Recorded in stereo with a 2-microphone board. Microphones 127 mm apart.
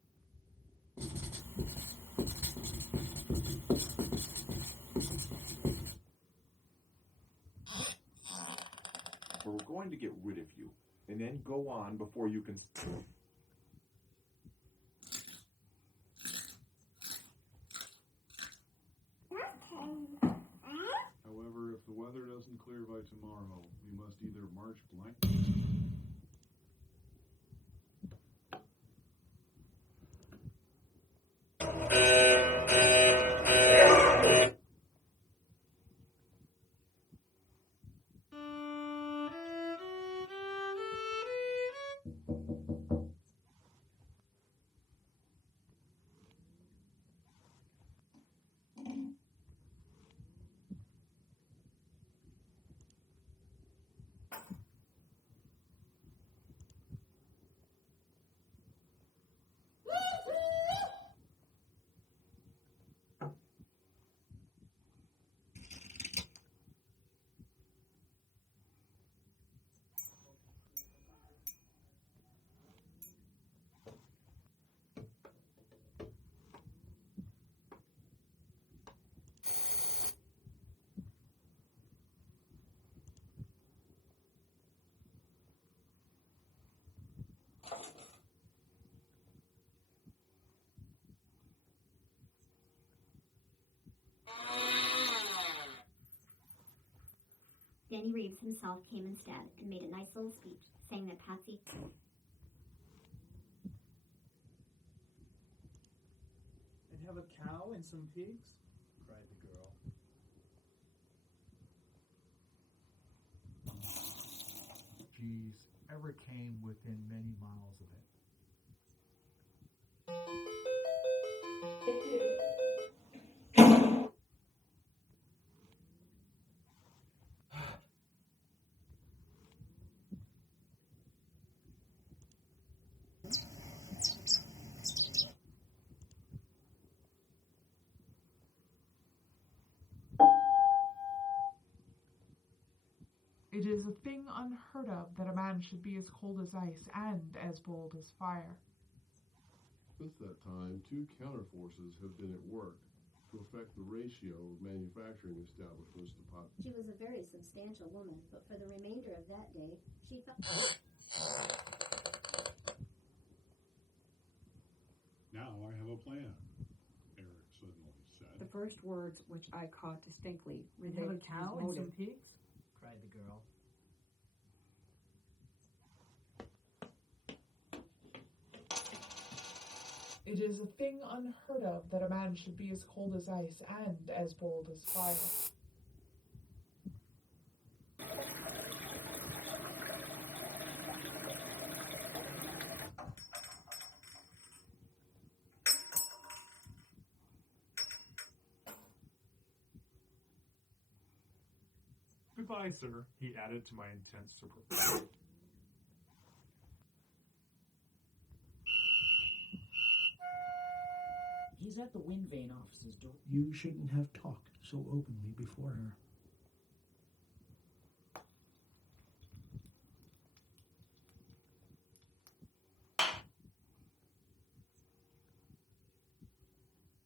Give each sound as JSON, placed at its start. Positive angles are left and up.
{"t": 1.0, "sound": "writing", "side_deg": -15, "distance_m": 1.2}
{"t": 7.7, "sound": "a squeak", "side_deg": 40, "distance_m": 0.6}
{"t": 9.4, "sound": "a man speaking", "side_deg": 15, "distance_m": 2.5}
{"t": 12.8, "sound": "a gunshot", "side_deg": -20, "distance_m": 1.2}
{"t": 15.0, "sound": "chewing", "side_deg": -40, "distance_m": 2.0}
{"t": 19.3, "sound": "a child speaking", "side_deg": 20, "distance_m": 0.7}
{"t": 21.2, "sound": "a man speaking", "side_deg": 10, "distance_m": 1.2}
{"t": 25.2, "sound": "a thud", "side_deg": -55, "distance_m": 0.5}
{"t": 28.1, "sound": "a drawer", "side_deg": -10, "distance_m": 0.7}
{"t": 31.6, "sound": "an alarm", "side_deg": 15, "distance_m": 3.5}
{"t": 38.3, "sound": "a violin", "side_deg": 5, "distance_m": 1.4}
{"t": 42.0, "sound": "knocking", "side_deg": 40, "distance_m": 1.9}
{"t": 48.1, "sound": "scissors", "side_deg": 35, "distance_m": 1.5}
{"t": 54.3, "sound": "keys jangling", "side_deg": 15, "distance_m": 3.5}
{"t": 59.9, "sound": "a scream", "side_deg": -30, "distance_m": 2.0}
{"t": 63.2, "sound": "knocking", "side_deg": 20, "distance_m": 2.5}
{"t": 65.5, "sound": "scissors", "side_deg": 65, "distance_m": 1.4}
{"t": 70.0, "sound": "a clink", "side_deg": -30, "distance_m": 1.6}
{"t": 73.9, "sound": "footsteps", "side_deg": 0, "distance_m": 1.2}
{"t": 75.2, "sound": "chopping", "side_deg": -5, "distance_m": 2.0}
{"t": 79.4, "sound": "a hiss", "side_deg": -5, "distance_m": 0.8}
{"t": 87.6, "sound": "a drawer", "side_deg": 50, "distance_m": 1.2}
{"t": 94.3, "sound": "a blender", "side_deg": 50, "distance_m": 0.9}
{"t": 96.0, "sound": "a rattle", "side_deg": 20, "distance_m": 2.0}
{"t": 97.9, "sound": "a woman speaking", "side_deg": -15, "distance_m": 2.0}
{"t": 101.7, "sound": "a gunshot", "side_deg": -15, "distance_m": 1.1}
{"t": 106.9, "sound": "a man speaking", "side_deg": 25, "distance_m": 2.5}
{"t": 113.7, "sound": "chewing", "side_deg": 50, "distance_m": 3.0}
{"t": 115.1, "sound": "a man speaking", "side_deg": 25, "distance_m": 1.3}
{"t": 120.1, "sound": "a ringtone", "side_deg": 40, "distance_m": 3.0}
{"t": 121.9, "sound": "a door slam", "side_deg": 55, "distance_m": 3.0}
{"t": 127.5, "sound": "a gasp", "side_deg": -50, "distance_m": 1.8}
{"t": 133.2, "sound": "a bird", "side_deg": -25, "distance_m": 0.8}
{"t": 140.2, "sound": "a piano", "side_deg": 10, "distance_m": 2.5}
{"t": 143.5, "sound": "a woman speaking", "side_deg": 5, "distance_m": 1.3}
{"t": 150.0, "sound": "a man speaking", "side_deg": 5, "distance_m": 1.2}
{"t": 156.6, "sound": "a woman speaking", "side_deg": 25, "distance_m": 1.8}
{"t": 160.4, "sound": "a squeak", "side_deg": 35, "distance_m": 0.7}
{"t": 165.3, "sound": "a man speaking", "side_deg": 10, "distance_m": 3.5}
{"t": 168.4, "sound": "a woman speaking", "side_deg": 15, "distance_m": 1.5}
{"t": 170.8, "sound": "a man speaking", "side_deg": -15, "distance_m": 1.8}
{"t": 176.4, "sound": "footsteps", "side_deg": 0, "distance_m": 0.5}
{"t": 178.7, "sound": "a dropped coin", "side_deg": 5, "distance_m": 2.0}
{"t": 180.3, "sound": "a woman speaking", "side_deg": 40, "distance_m": 3.0}
{"t": 184.8, "sound": "a hiss", "side_deg": 0, "distance_m": 0.6}
{"t": 188.0, "sound": "dripping", "side_deg": -10, "distance_m": 1.2}
{"t": 193.0, "sound": "a doorbell", "side_deg": 20, "distance_m": 3.5}
{"t": 198.7, "sound": "keys jangling", "side_deg": 40, "distance_m": 3.0}
{"t": 202.4, "sound": "a man speaking", "side_deg": -15, "distance_m": 1.1}
{"t": 204.7, "sound": "a zipper", "side_deg": -20, "distance_m": 1.4}
{"t": 208.7, "sound": "a fire alarm", "side_deg": 30, "distance_m": 2.5}
{"t": 210.2, "sound": "a flute", "side_deg": -30, "distance_m": 0.9}
{"t": 211.6, "sound": "a man speaking", "side_deg": 40, "distance_m": 2.5}
{"t": 213.2, "sound": "a man speaking", "side_deg": 0, "distance_m": 1.8}
{"t": 218.2, "sound": "frying", "side_deg": -10, "distance_m": 1.3}
{"t": 223.0, "sound": "a clap", "side_deg": -5, "distance_m": 1.0}